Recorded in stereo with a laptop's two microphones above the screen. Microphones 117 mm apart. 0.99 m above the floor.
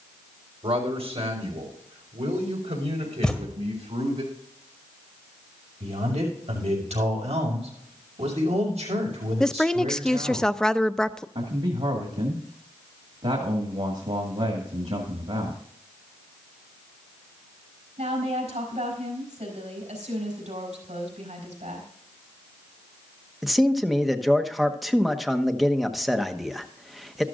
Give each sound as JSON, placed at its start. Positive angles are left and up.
{"t": 0.6, "sound": "a man speaking", "side_deg": -55, "distance_m": 3.5}
{"t": 3.2, "sound": "a thud", "side_deg": 5, "distance_m": 1.8}
{"t": 5.8, "sound": "a man speaking", "side_deg": -65, "distance_m": 5.5}
{"t": 9.4, "sound": "a woman speaking", "side_deg": 5, "distance_m": 0.5}
{"t": 11.3, "sound": "a man speaking", "side_deg": -70, "distance_m": 1.7}
{"t": 18.0, "sound": "a woman speaking", "side_deg": -85, "distance_m": 4.5}
{"t": 23.4, "sound": "a man speaking", "side_deg": 0, "distance_m": 1.0}